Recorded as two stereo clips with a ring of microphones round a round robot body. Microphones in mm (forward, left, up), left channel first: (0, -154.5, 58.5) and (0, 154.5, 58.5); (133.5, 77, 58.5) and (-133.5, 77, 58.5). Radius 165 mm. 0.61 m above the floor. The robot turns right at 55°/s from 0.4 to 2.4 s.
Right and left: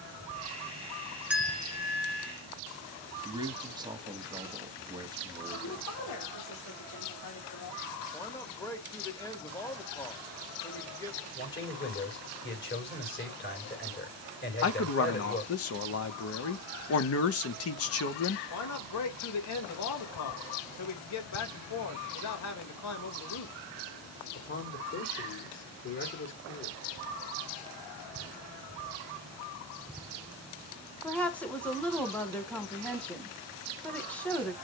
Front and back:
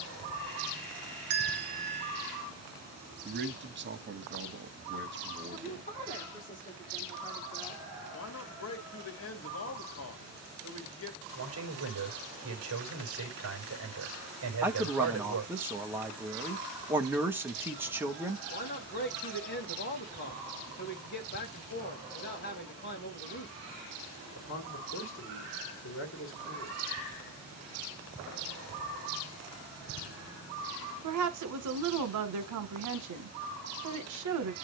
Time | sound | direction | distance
1.3 | a bell | 175° left | 1.8 m
3.2 | a man speaking | 160° left | 1.4 m
5.5 | a woman speaking | 65° right | 4 m
8.1 | a man speaking | 10° right | 1.8 m
11.3 | a man speaking | 145° right | 3.5 m
14.6 | a man speaking | 100° right | 1.2 m
18.5 | a man speaking | 55° right | 2.5 m
24.3 | a man speaking | 40° right | 2.5 m
31.0 | a woman speaking | 175° right | 1.7 m